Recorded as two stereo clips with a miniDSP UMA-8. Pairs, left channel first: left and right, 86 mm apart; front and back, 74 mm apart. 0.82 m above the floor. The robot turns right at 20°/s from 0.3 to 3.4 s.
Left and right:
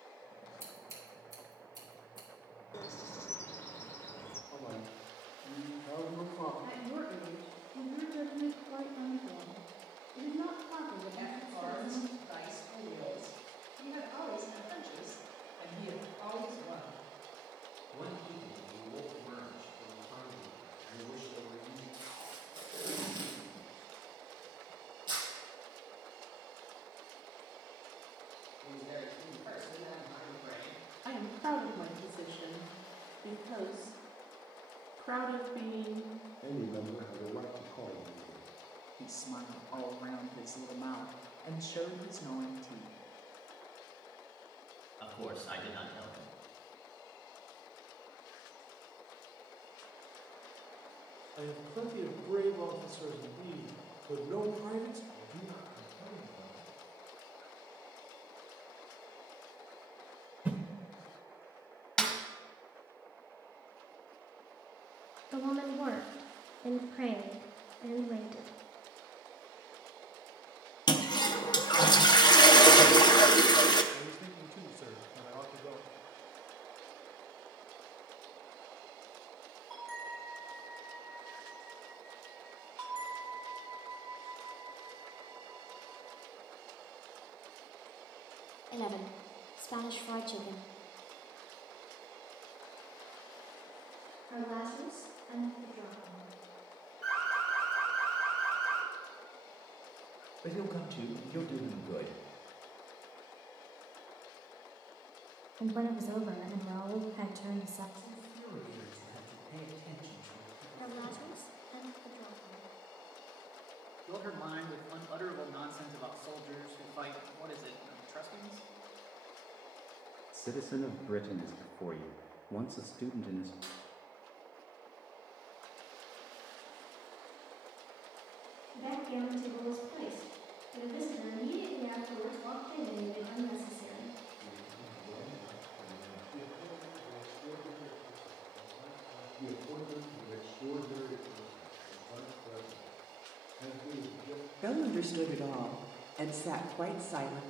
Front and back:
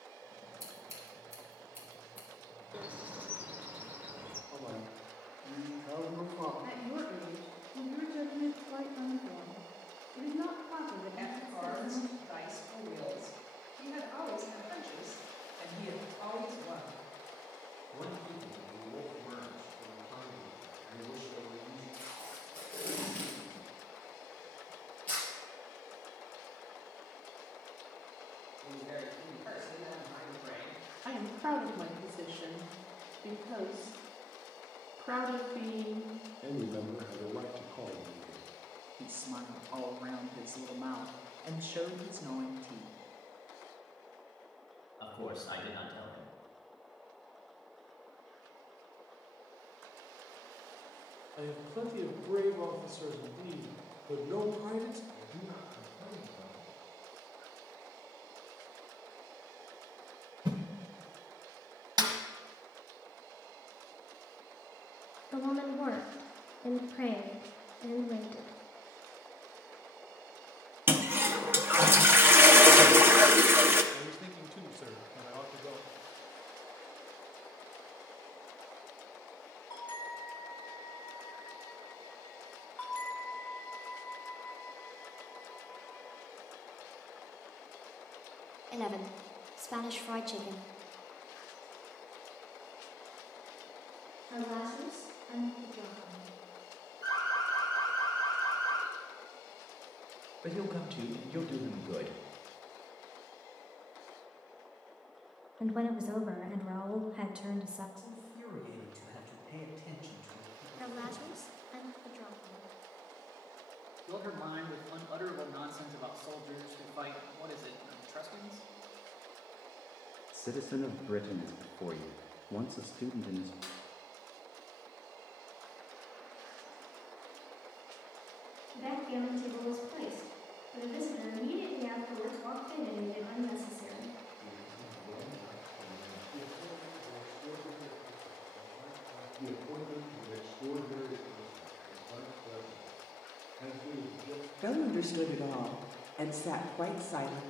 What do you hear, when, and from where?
0.6 s scissors: 145° right, 1.7 m; by 2.3 s 115° right, 1.7 m
2.7 s a bird: 120° left, 0.6 m; by 4.4 s 135° left, 0.6 m
4.5 s a man speaking: 125° left, 1.5 m
6.6 s a woman speaking: 115° right, 1.4 m
11.2 s a woman speaking: 90° right, 4 m
17.9 s a man speaking: 55° right, 4 m
21.9 s tape being pulled: 70° right, 4 m
28.6 s a man speaking: 105° right, 3.5 m
31.1 s a woman speaking: 120° right, 2 m
36.4 s a man speaking: 110° left, 1.1 m
39.0 s a woman speaking: 125° left, 1.1 m
45.0 s a man speaking: 5° left, 2.5 m
51.4 s a man speaking: 135° right, 1.9 m
55.1 s a man speaking: 85° right, 5 m
60.5 s a whoosh: 160° right, 1.4 m
62.0 s a snare drum: 170° left, 1.4 m
65.3 s a woman speaking: 25° right, 0.7 m
70.9 s a toilet flushing: 120° left, 0.6 m
73.9 s a man speaking: 105° right, 0.8 m
79.7 s a bell: straight ahead, 1.4 m
82.8 s a bell: 65° right, 1.0 m
88.7 s a woman speaking: 95° left, 0.9 m
94.3 s a woman speaking: 115° right, 2.5 m
97.0 s an alarm: 5° right, 2.5 m
100.4 s a man speaking: 110° left, 1.4 m
105.6 s a woman speaking: 110° right, 1.0 m
108.0 s a man speaking: 80° right, 4 m
110.8 s a woman speaking: 85° left, 0.9 m
114.1 s a man speaking: 150° right, 1.4 m
120.3 s a man speaking: 40° left, 0.6 m
123.6 s a snare drum: 95° right, 3 m
128.7 s a woman speaking: 110° right, 5 m
134.4 s a man speaking: 75° right, 4.5 m
136.3 s a man speaking: 95° right, 3.5 m
139.4 s a man speaking: 100° right, 2 m
144.6 s a woman speaking: 35° right, 1.3 m